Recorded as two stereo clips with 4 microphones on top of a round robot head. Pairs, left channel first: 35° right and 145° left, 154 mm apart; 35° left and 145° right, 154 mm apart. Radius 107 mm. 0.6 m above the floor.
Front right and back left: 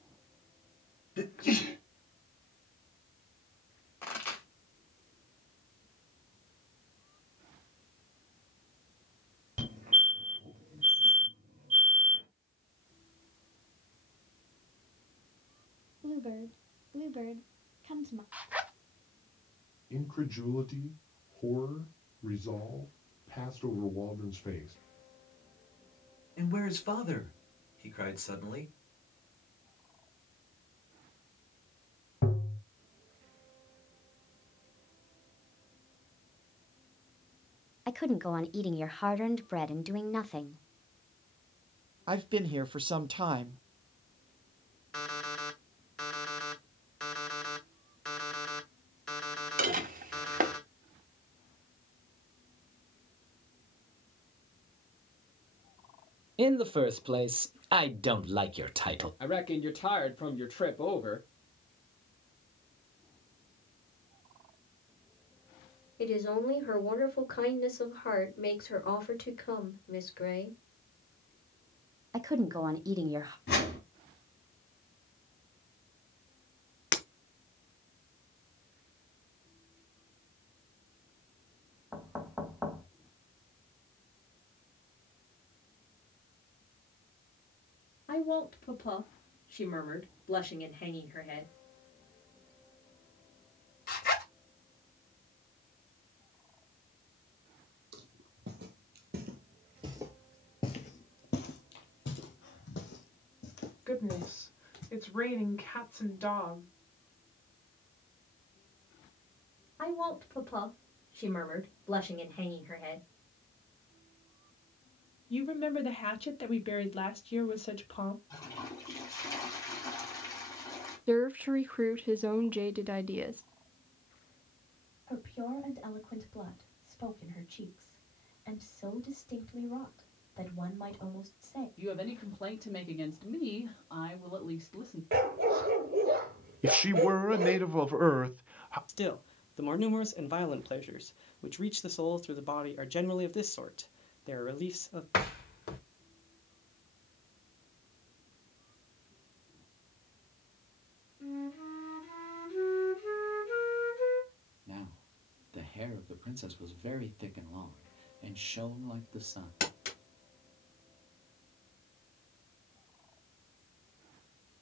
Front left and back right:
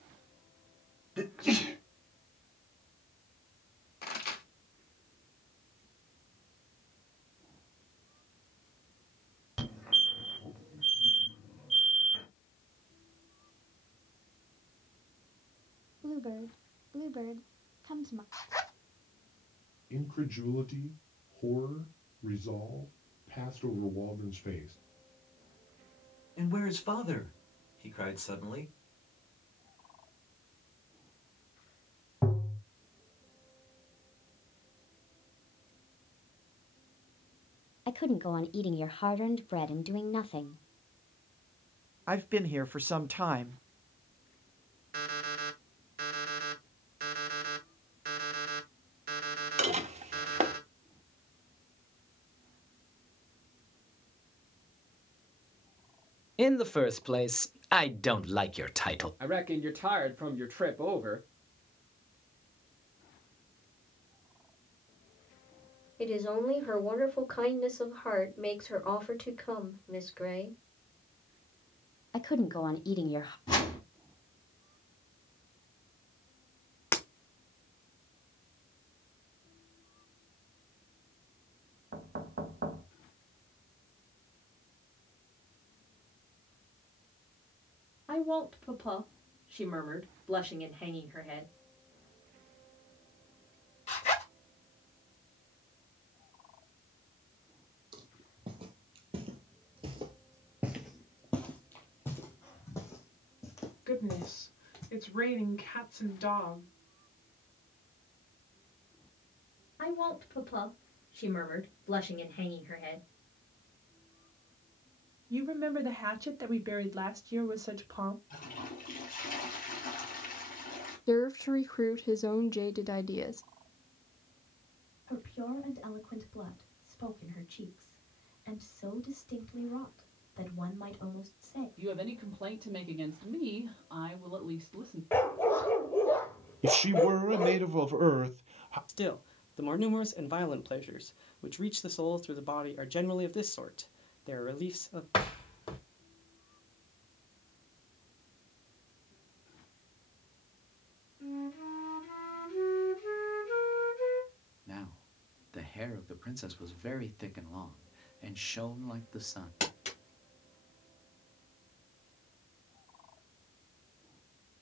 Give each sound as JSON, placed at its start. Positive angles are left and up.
{"t": 1.2, "sound": "a sneeze", "azimuth_deg": -60, "distance_m": 1.6}
{"t": 4.0, "sound": "a pop", "azimuth_deg": 40, "distance_m": 3.0}
{"t": 9.6, "sound": "a fire alarm", "azimuth_deg": 125, "distance_m": 2.5}
{"t": 16.0, "sound": "a woman speaking", "azimuth_deg": 165, "distance_m": 1.2}
{"t": 18.3, "sound": "a zipper", "azimuth_deg": 75, "distance_m": 1.0}
{"t": 19.9, "sound": "a man speaking", "azimuth_deg": 25, "distance_m": 1.6}
{"t": 26.4, "sound": "a man speaking", "azimuth_deg": -15, "distance_m": 2.5}
{"t": 32.2, "sound": "tapping", "azimuth_deg": -45, "distance_m": 0.8}
{"t": 37.9, "sound": "a woman speaking", "azimuth_deg": 55, "distance_m": 0.6}
{"t": 42.1, "sound": "a man speaking", "azimuth_deg": 150, "distance_m": 0.6}
{"t": 44.9, "sound": "an alarm clock", "azimuth_deg": -120, "distance_m": 1.6}
{"t": 49.6, "sound": "dishes clattering", "azimuth_deg": 170, "distance_m": 1.0}
{"t": 56.4, "sound": "a man speaking", "azimuth_deg": 120, "distance_m": 0.7}
{"t": 59.2, "sound": "a man speaking", "azimuth_deg": -75, "distance_m": 0.9}
{"t": 66.0, "sound": "a woman speaking", "azimuth_deg": -50, "distance_m": 2.0}
{"t": 72.1, "sound": "a woman speaking", "azimuth_deg": 90, "distance_m": 1.0}
{"t": 73.5, "sound": "a whoosh", "azimuth_deg": -25, "distance_m": 3.0}
{"t": 76.9, "sound": "breaking glass", "azimuth_deg": -40, "distance_m": 0.8}
{"t": 81.9, "sound": "knocking", "azimuth_deg": -130, "distance_m": 1.9}
{"t": 88.1, "sound": "a woman speaking", "azimuth_deg": -45, "distance_m": 1.9}
{"t": 93.9, "sound": "a zipper", "azimuth_deg": -15, "distance_m": 2.5}
{"t": 97.9, "sound": "footsteps", "azimuth_deg": 155, "distance_m": 1.4}
{"t": 103.9, "sound": "a woman speaking", "azimuth_deg": 40, "distance_m": 2.5}
{"t": 109.8, "sound": "a woman speaking", "azimuth_deg": 45, "distance_m": 2.0}
{"t": 115.3, "sound": "a woman speaking", "azimuth_deg": -80, "distance_m": 1.4}
{"t": 118.3, "sound": "a toilet flushing", "azimuth_deg": 30, "distance_m": 2.5}
{"t": 121.1, "sound": "a woman speaking", "azimuth_deg": 75, "distance_m": 0.6}
{"t": 125.1, "sound": "a woman speaking", "azimuth_deg": 35, "distance_m": 3.5}
{"t": 131.8, "sound": "a woman speaking", "azimuth_deg": -100, "distance_m": 1.5}
{"t": 135.1, "sound": "a dog barking", "azimuth_deg": 115, "distance_m": 0.7}
{"t": 136.6, "sound": "a man speaking", "azimuth_deg": -140, "distance_m": 0.7}
{"t": 138.9, "sound": "a man speaking", "azimuth_deg": -5, "distance_m": 0.9}
{"t": 145.1, "sound": "a door slam", "azimuth_deg": -20, "distance_m": 1.8}
{"t": 151.2, "sound": "a flute", "azimuth_deg": 15, "distance_m": 2.5}
{"t": 154.7, "sound": "a man speaking", "azimuth_deg": 125, "distance_m": 1.5}
{"t": 159.6, "sound": "crumpling", "azimuth_deg": -10, "distance_m": 1.8}